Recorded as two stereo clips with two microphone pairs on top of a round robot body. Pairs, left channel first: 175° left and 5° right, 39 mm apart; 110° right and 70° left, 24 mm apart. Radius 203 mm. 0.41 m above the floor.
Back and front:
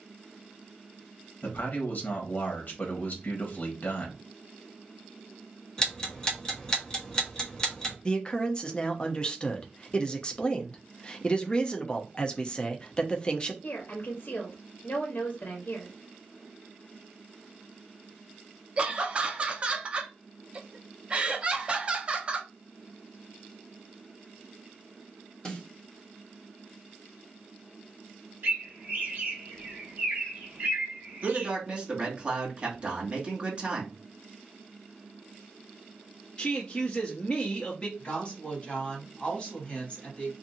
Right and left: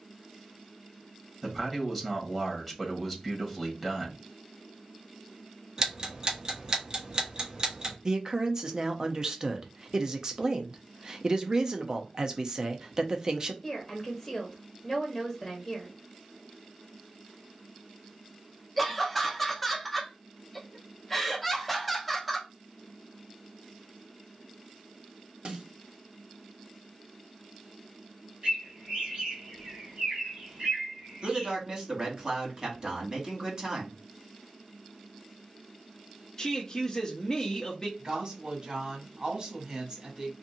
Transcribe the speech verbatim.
The patio was not large, but it was beautifully done. The occurrence is now understood. It is explained. It is reasonable, as we say, that the thing should... Here, I'm concealed. No one knows that I'm here. Through the darkness, the Red Cloud kept on, making good time. She accuses me of being... Gospel of John also hints at the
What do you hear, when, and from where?
1.4 s a man speaking: 145° left, 1.4 m
5.8 s ticking: 95° left, 1.3 m
8.1 s a man speaking: 105° left, 0.8 m
13.6 s a woman speaking: 175° left, 1.1 m
18.8 s laughter: 25° right, 1.1 m
25.4 s a snare drum: 95° left, 1.6 m
28.4 s a bird: 25° left, 1.2 m
31.2 s a man speaking: 20° left, 2 m
36.4 s a man speaking: 130° right, 1.1 m
38.0 s a woman speaking: 115° left, 1.8 m